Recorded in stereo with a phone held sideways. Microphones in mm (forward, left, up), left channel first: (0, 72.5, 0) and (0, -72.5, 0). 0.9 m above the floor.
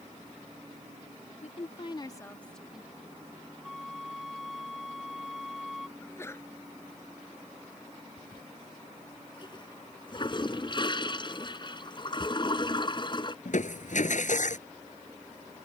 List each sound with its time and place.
1.4 s a woman speaking: 55° left (ahead or behind); by 3.5 s 30° right (ahead or behind)
3.6 s a flute: centre (ahead or behind)
6.0 s a sneeze: 20° left (ahead or behind)
8.2 s a toilet flushing: 35° left (ahead or behind)
13.4 s crushing: 65° left (ahead or behind)